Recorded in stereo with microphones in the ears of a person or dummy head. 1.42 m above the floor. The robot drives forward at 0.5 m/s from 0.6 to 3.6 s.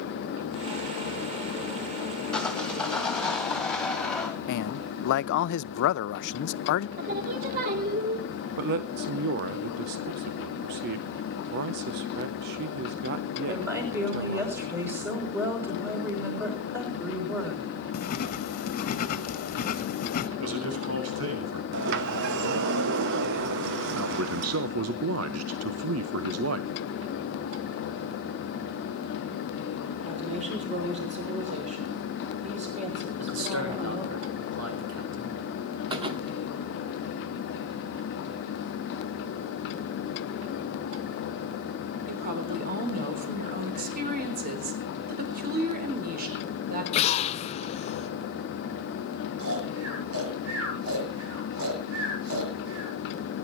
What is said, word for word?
And, like all his brother Russians, Art... But let Senora the disclosure proceed, for I suspect she has not yet... Reminded me only yesterday so well do I remember every word. It was a difficult thing for him. Alfred himself was obliged to flee for his life. At the nation's rulers and civilization, these fancies are not experiences, the peculiar amnesia that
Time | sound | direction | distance
2.3 | sawing | 10° left (ahead or behind) | 3.5 m
4.5 | a man speaking | 70° left (ahead or behind) | 0.5 m
7.0 | singing | 50° right (ahead or behind) | 1.7 m
8.6 | a man speaking | 45° right (ahead or behind) | 0.5 m
13.5 | a woman speaking | 5° right (ahead or behind) | 6.5 m
17.9 | writing | 55° left (ahead or behind) | 1.4 m
20.4 | a man speaking | 90° right | 7.5 m
21.7 | a sliding door | 60° right (ahead or behind) | 1.1 m
23.9 | a man speaking | 80° right | 0.9 m
30.1 | a woman speaking | 30° right (ahead or behind) | 5.5 m
33.2 | a man speaking | 85° right | 7 m
35.9 | a thud | 20° right (ahead or behind) | 1.4 m
42.1 | a woman speaking | 45° right (ahead or behind) | 4 m
46.9 | an explosion | 30° left (ahead or behind) | 0.7 m
49.4 | snoring | 70° right (ahead or behind) | 7.5 m